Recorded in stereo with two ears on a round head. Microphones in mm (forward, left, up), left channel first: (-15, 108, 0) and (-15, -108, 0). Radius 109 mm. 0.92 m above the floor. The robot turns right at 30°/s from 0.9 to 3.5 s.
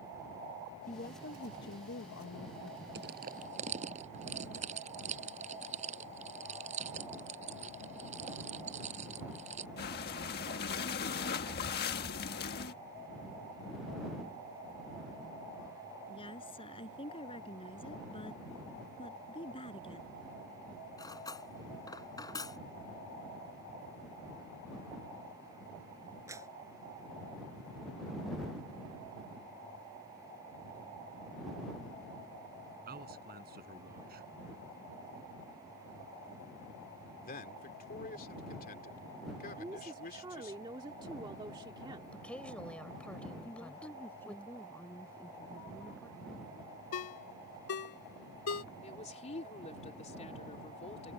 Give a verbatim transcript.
He was on his move on Yes, I think I recognize it, but, but be bad again. Alice glanced at her watch. Then, victorious and contented, Cavendish Missus wished Charlie to... Missus knows it too, although she can't. Occasionally our party would punt. With... It was he who lifted the standard of revolt against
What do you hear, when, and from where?
0.9 s a woman speaking: 40° left; by 2.9 s 100° left
3.0 s crushing: 45° right (ahead or behind); by 9.7 s 30° right (ahead or behind)
9.8 s breathing: 40° left (ahead or behind)
16.1 s a woman speaking: 20° left (ahead or behind)
21.0 s cutlery clinking: 15° left (ahead or behind)
26.3 s a clap: 10° right (ahead or behind)
32.9 s a man speaking: 40° right (ahead or behind)
37.2 s a man speaking: 40° left (ahead or behind)
39.6 s a woman speaking: 20° right (ahead or behind)
42.1 s a woman speaking: 5° left (ahead or behind)
43.5 s a woman speaking: 10° left (ahead or behind)
46.9 s a ringtone: 70° left (ahead or behind)
48.8 s a woman speaking: 30° left (ahead or behind)